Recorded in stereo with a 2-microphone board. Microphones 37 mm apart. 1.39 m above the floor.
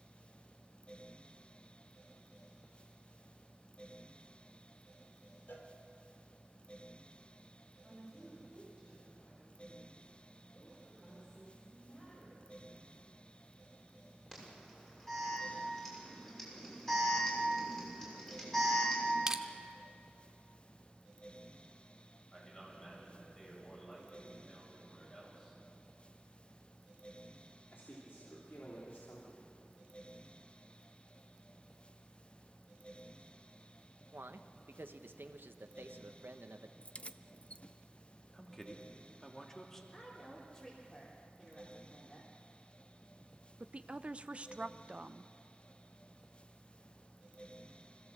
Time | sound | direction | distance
5.5 | a cowbell | 60° left (ahead or behind) | 2.5 m
7.8 | a woman speaking | 20° left (ahead or behind) | 7 m
14.3 | an alarm | 10° left (ahead or behind) | 6 m
19.3 | crushing | 15° right (ahead or behind) | 1.1 m
22.3 | a man speaking | 20° left (ahead or behind) | 9 m
27.7 | a man speaking | 85° left | 3 m
34.1 | a man speaking | 75° right (ahead or behind) | 1.2 m
36.8 | keys jangling | 40° left (ahead or behind) | 0.5 m
38.3 | a man speaking | 15° left (ahead or behind) | 2.5 m
39.9 | a woman speaking | 30° left (ahead or behind) | 3.5 m
43.6 | a woman speaking | 35° right (ahead or behind) | 0.7 m